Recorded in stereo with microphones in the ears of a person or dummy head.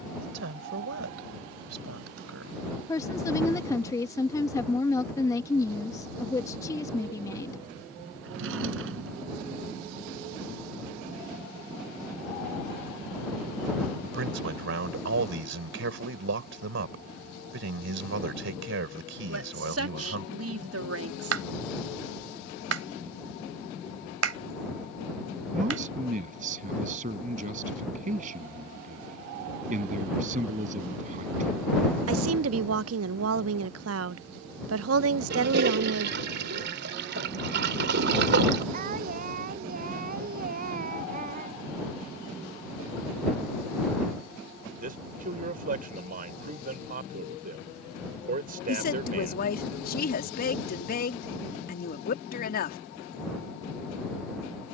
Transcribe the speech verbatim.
Time for what? Responded the girl. Persons living in the country sometimes have more milk than they can use, of which cheese may be made. The prince went round all these and carefully locked them up, bidding his mother take care of the keys Let while he was hungry. Leave the ranks. Most myths have a certain justification, Morgan, in their symbolism and height. I seem to be walking and wallowing in a cloud, but holding steadily onward. This peculiar reflection of mine proves unpopular with them, for it stabbed He said their to man. his wife, "She has begged and begged, and you have whipped her enough.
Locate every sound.
0.2 s a woman speaking: 70° right (ahead or behind); by 2.7 s 85° right
2.9 s a woman speaking: 15° left (ahead or behind)
8.2 s a drawer: 80° right
14.0 s a man speaking: 70° right (ahead or behind)
19.3 s a woman speaking: 80° right
21.3 s a clap: 90° right
25.5 s a man speaking: 45° right (ahead or behind)
32.1 s a woman speaking: 80° right
35.3 s a toilet flushing: 60° right (ahead or behind)
38.7 s singing: 50° right (ahead or behind)
44.8 s a man speaking: 45° right (ahead or behind)
48.7 s a woman speaking: 50° left (ahead or behind)